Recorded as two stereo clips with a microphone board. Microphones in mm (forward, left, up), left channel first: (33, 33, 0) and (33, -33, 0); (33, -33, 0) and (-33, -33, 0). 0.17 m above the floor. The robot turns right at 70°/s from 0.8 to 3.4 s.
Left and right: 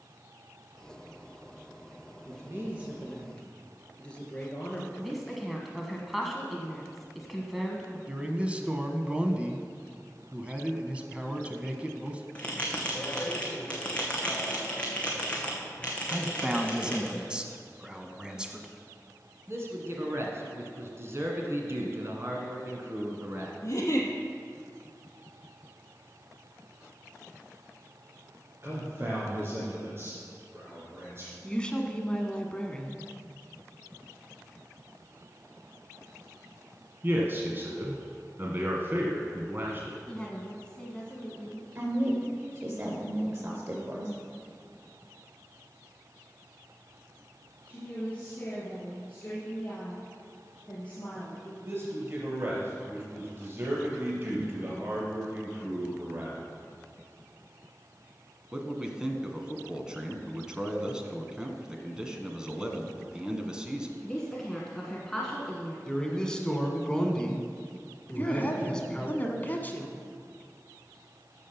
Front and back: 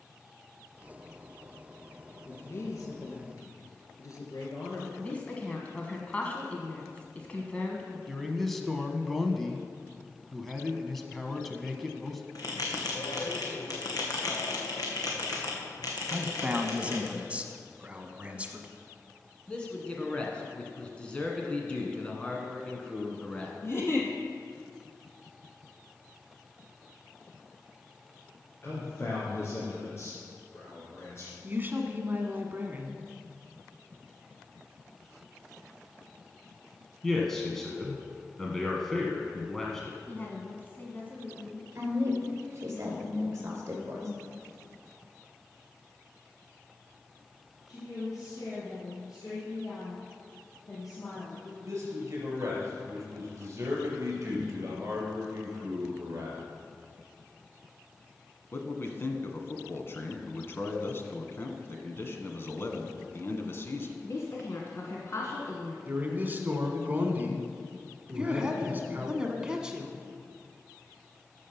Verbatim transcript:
With me, said the man. It is a great honor. This account of her partial ignorance is confirmed. During this storm, Gondi, who had it in his power to make it most... I found his infamous, growled Ransford. This would give a rest, which was deservedly due to the hard-working crew of the raft. I found his infamous, growled Ransford. You shall be my librarian. Yes, he said, and they are fair and lasting. Madeline, say resolutely. I'm weak, she said in an exhausted voice. She merely stared at him straight in the eye, then smiled. This would give a rest, which was deservedly due to the hard-working crew of the raft. What would we think of a football trainer who would try thus to account for the condition of his eleven at the end of a season? This account of her partial ignorance. During this storm, Gondi, who had his power... I'll never catch you.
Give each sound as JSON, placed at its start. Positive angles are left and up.
{"t": 2.2, "sound": "a man speaking", "azimuth_deg": -60, "distance_m": 3.0}
{"t": 5.0, "sound": "a woman speaking", "azimuth_deg": -5, "distance_m": 1.3}
{"t": 8.1, "sound": "a man speaking", "azimuth_deg": -85, "distance_m": 1.0}
{"t": 12.3, "sound": "a bell", "azimuth_deg": 20, "distance_m": 2.0}
{"t": 16.1, "sound": "a man speaking", "azimuth_deg": -145, "distance_m": 1.0}
{"t": 19.5, "sound": "a man speaking", "azimuth_deg": -65, "distance_m": 1.8}
{"t": 23.6, "sound": "a giggle", "azimuth_deg": 45, "distance_m": 2.0}
{"t": 28.6, "sound": "a man speaking", "azimuth_deg": -45, "distance_m": 3.0}
{"t": 31.4, "sound": "a woman speaking", "azimuth_deg": 155, "distance_m": 1.3}
{"t": 37.0, "sound": "a man speaking", "azimuth_deg": -80, "distance_m": 1.2}
{"t": 40.1, "sound": "a woman speaking", "azimuth_deg": 25, "distance_m": 1.8}
{"t": 41.8, "sound": "a woman speaking", "azimuth_deg": -135, "distance_m": 4.0}
{"t": 47.7, "sound": "a woman speaking", "azimuth_deg": 20, "distance_m": 3.5}
{"t": 51.6, "sound": "a man speaking", "azimuth_deg": -140, "distance_m": 3.0}
{"t": 58.5, "sound": "a man speaking", "azimuth_deg": -20, "distance_m": 1.4}
{"t": 64.0, "sound": "a woman speaking", "azimuth_deg": 10, "distance_m": 1.5}
{"t": 65.9, "sound": "a man speaking", "azimuth_deg": 160, "distance_m": 1.5}
{"t": 68.1, "sound": "a man speaking", "azimuth_deg": 115, "distance_m": 1.4}